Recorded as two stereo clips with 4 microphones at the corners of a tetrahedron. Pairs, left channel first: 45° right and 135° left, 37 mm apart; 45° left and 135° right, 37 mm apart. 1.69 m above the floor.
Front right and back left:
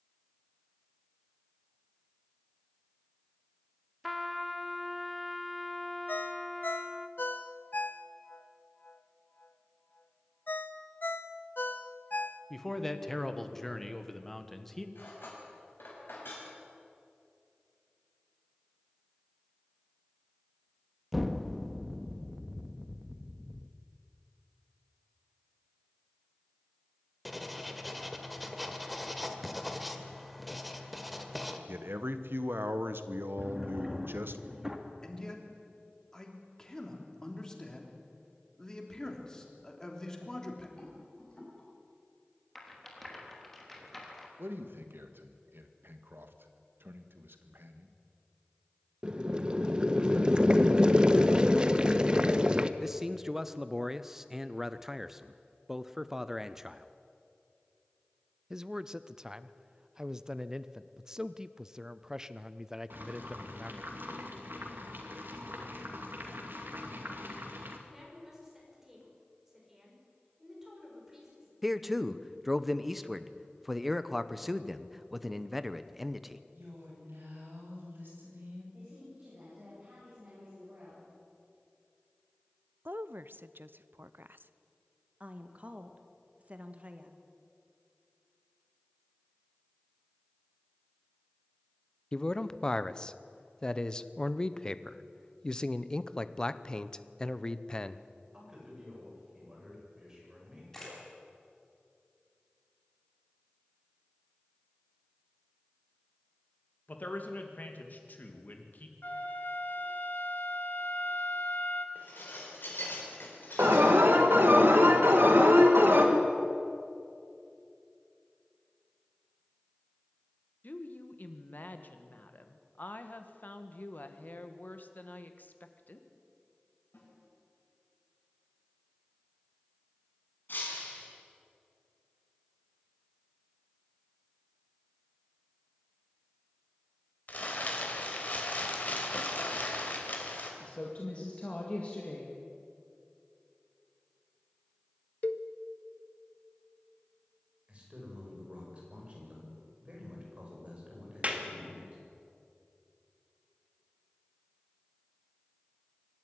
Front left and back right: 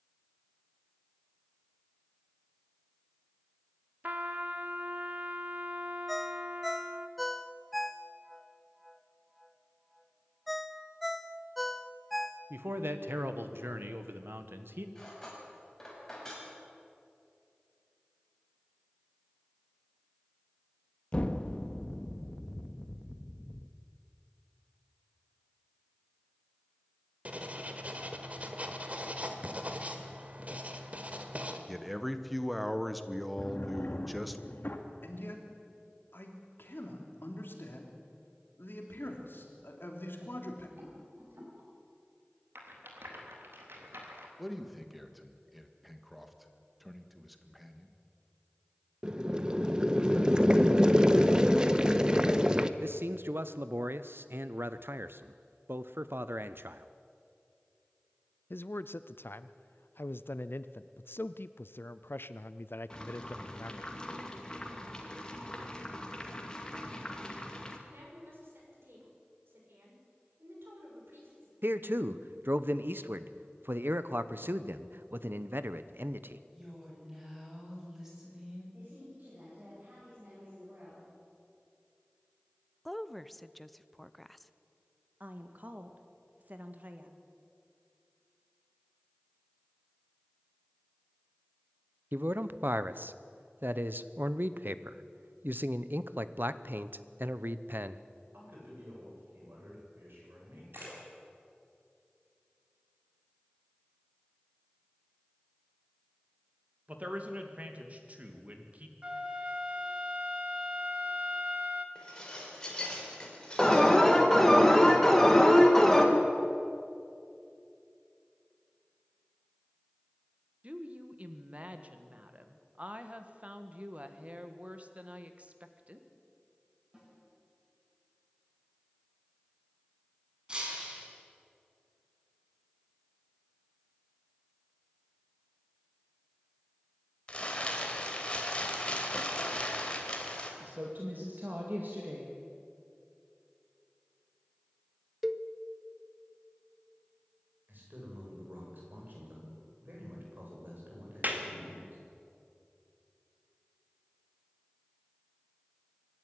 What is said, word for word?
Before that terrible journey over the mountains, he Yet every few hours we all knew just And yet I cannot understand the appearance o of these quadruped What do you think, Ayrton? asked Pencroft, turning to his companion. This seems to us laborious and rather tiresome, both for father and child. His words at the time, I was then an infant, but so deep was their impression on me that I committed them to memory. "Now we must set the table," said Anne, in the tone of a priestess. Here, too, drove them eastward, for the Iroquois pursued them with an inveterate enmity. You're now listening? They seem each of them to have the happiest memories in the world. "Clover," said Joseph Poorgrass. "I am cold," said Andrea. He wrote on papyrus, that is, on reed paper, using an ink like black paint and a reed pen. "How could there be only two hundred fish for me?" But there is an advantage, too, in keep Do you imagine, madam, I have found you a hair worse than I expected?" "I spoke to Missus Todd yesterday." I stood among the rocks watching them, very much puzzled as to what had happened next.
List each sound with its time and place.
4.0 s a trumpet: 135° right, 1.1 m
6.1 s a ringtone: 45° right, 0.9 m
12.5 s a man speaking: 125° right, 1.4 m
14.9 s cutlery clinking: 30° right, 6.5 m
21.1 s an explosion: 45° left, 1.1 m
27.2 s writing: 135° right, 1.6 m
31.7 s a man speaking: 135° left, 1.2 m
33.4 s a drawer: 60° left, 1.9 m
35.0 s a man speaking: 30° left, 3.5 m
40.8 s a rattle: 110° right, 6 m
42.5 s a rattle: 130° right, 3.5 m
44.4 s a man speaking: 140° left, 1.8 m
49.0 s boiling: 175° left, 0.8 m
52.8 s a man speaking: 145° right, 0.5 m
58.5 s a man speaking: 60° left, 0.5 m
62.9 s boiling: 115° left, 2.5 m
67.9 s a woman speaking: 145° right, 7 m
71.6 s a man speaking: 140° right, 0.8 m
76.5 s a woman speaking: 155° left, 10 m
78.7 s a woman speaking: 175° left, 8.5 m
82.8 s a woman speaking: 135° left, 0.6 m
85.2 s a woman speaking: 175° right, 1.7 m
92.1 s a man speaking: 110° right, 0.7 m
98.3 s a man speaking: 150° right, 9 m
100.7 s a camera shutter: 125° right, 8 m
106.9 s a man speaking: 85° right, 2.5 m
109.0 s a flute: 75° right, 1.9 m
112.0 s dishes clattering: 20° right, 4.5 m
113.6 s an alarm: 130° left, 2.5 m
120.6 s a woman speaking: 80° right, 1.5 m
126.9 s a snare drum: 60° right, 9.5 m
130.5 s breaking glass: 70° right, 4.5 m
137.3 s crumpling: 10° right, 3 m
140.6 s a woman speaking: 100° right, 2 m
145.2 s a cowbell: 50° right, 0.8 m
147.7 s a man speaking: 165° right, 7.5 m
151.2 s a clap: 175° right, 2.5 m